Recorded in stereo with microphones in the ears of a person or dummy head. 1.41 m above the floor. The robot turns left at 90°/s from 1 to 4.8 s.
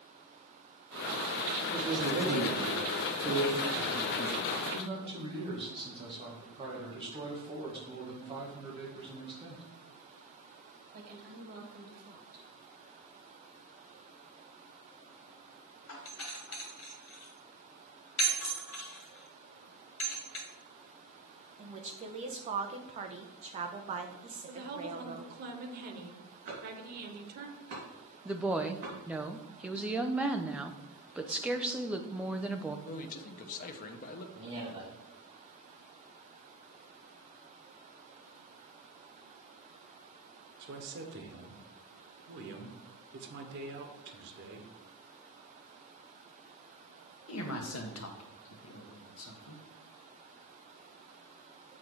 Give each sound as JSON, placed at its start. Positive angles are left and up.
{"t": 1.7, "sound": "a man speaking", "azimuth_deg": -15, "distance_m": 1.3}
{"t": 4.7, "sound": "a man speaking", "side_deg": -35, "distance_m": 2.0}
{"t": 10.9, "sound": "a woman speaking", "side_deg": -55, "distance_m": 1.0}
{"t": 15.9, "sound": "a doorbell", "side_deg": 65, "distance_m": 1.9}
{"t": 21.6, "sound": "a woman speaking", "side_deg": -30, "distance_m": 0.8}
{"t": 24.5, "sound": "a woman speaking", "side_deg": -50, "distance_m": 0.9}
{"t": 26.5, "sound": "chopping", "side_deg": -35, "distance_m": 3.5}
{"t": 28.2, "sound": "a woman speaking", "side_deg": 0, "distance_m": 0.5}
{"t": 32.9, "sound": "a man speaking", "side_deg": 45, "distance_m": 0.8}
{"t": 34.4, "sound": "a man speaking", "side_deg": -25, "distance_m": 1.4}
{"t": 40.6, "sound": "a man speaking", "side_deg": -55, "distance_m": 1.0}
{"t": 47.3, "sound": "a man speaking", "side_deg": 75, "distance_m": 1.2}